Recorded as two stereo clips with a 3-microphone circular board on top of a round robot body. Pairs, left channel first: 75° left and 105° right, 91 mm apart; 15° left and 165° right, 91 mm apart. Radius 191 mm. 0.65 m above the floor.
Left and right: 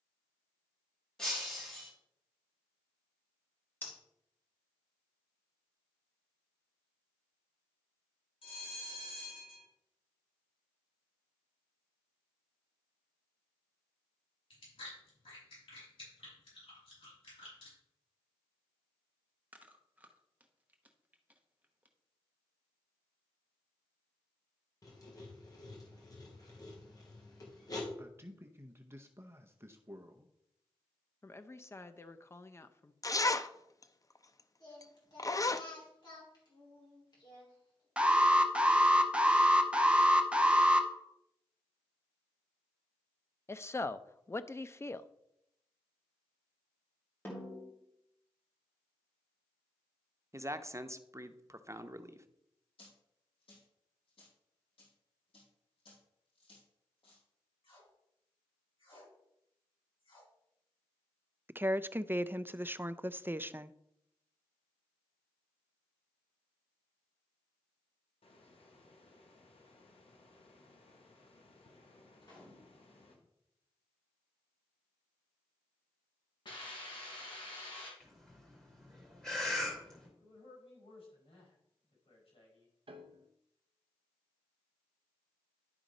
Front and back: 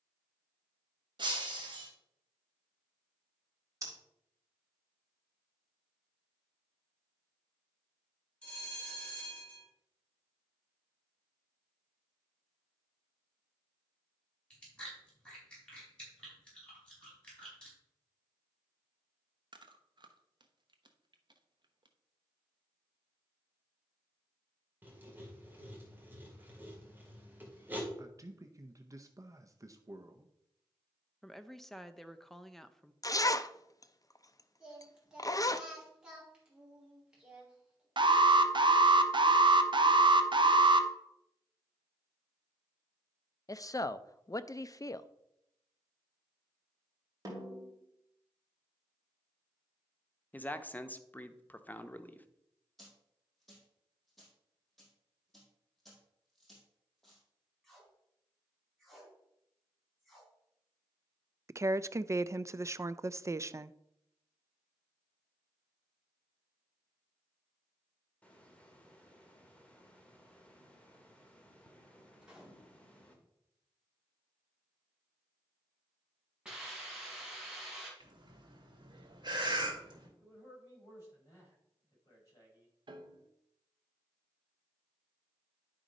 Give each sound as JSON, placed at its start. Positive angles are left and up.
{"t": 1.2, "sound": "breaking glass", "azimuth_deg": 160, "distance_m": 2.5}
{"t": 3.8, "sound": "breathing", "azimuth_deg": 145, "distance_m": 2.0}
{"t": 8.4, "sound": "a bell", "azimuth_deg": 95, "distance_m": 3.5}
{"t": 14.5, "sound": "chewing", "azimuth_deg": 95, "distance_m": 5.0}
{"t": 19.5, "sound": "chewing", "azimuth_deg": -175, "distance_m": 1.2}
{"t": 24.8, "sound": "writing", "azimuth_deg": 125, "distance_m": 2.5}
{"t": 28.0, "sound": "a man speaking", "azimuth_deg": -145, "distance_m": 0.9}
{"t": 31.2, "sound": "a woman speaking", "azimuth_deg": 100, "distance_m": 0.7}
{"t": 33.0, "sound": "a zipper", "azimuth_deg": 45, "distance_m": 0.7}
{"t": 34.6, "sound": "singing", "azimuth_deg": 115, "distance_m": 3.0}
{"t": 38.0, "sound": "an alarm", "azimuth_deg": 180, "distance_m": 1.0}
{"t": 43.5, "sound": "a man speaking", "azimuth_deg": 30, "distance_m": 0.6}
{"t": 47.2, "sound": "a snare drum", "azimuth_deg": 145, "distance_m": 2.5}
{"t": 50.3, "sound": "a man speaking", "azimuth_deg": -50, "distance_m": 0.8}
{"t": 52.8, "sound": "a dropped coin", "azimuth_deg": 105, "distance_m": 3.0}
{"t": 57.6, "sound": "tape being pulled", "azimuth_deg": 100, "distance_m": 5.0}
{"t": 61.5, "sound": "a woman speaking", "azimuth_deg": -150, "distance_m": 0.5}
{"t": 68.2, "sound": "a hiss", "azimuth_deg": 90, "distance_m": 1.3}
{"t": 72.2, "sound": "a gunshot", "azimuth_deg": 110, "distance_m": 3.0}
{"t": 76.5, "sound": "a hiss", "azimuth_deg": 115, "distance_m": 2.5}
{"t": 78.0, "sound": "breathing", "azimuth_deg": 160, "distance_m": 2.5}
{"t": 80.2, "sound": "a man speaking", "azimuth_deg": 70, "distance_m": 4.5}
{"t": 82.9, "sound": "a piano", "azimuth_deg": -130, "distance_m": 0.6}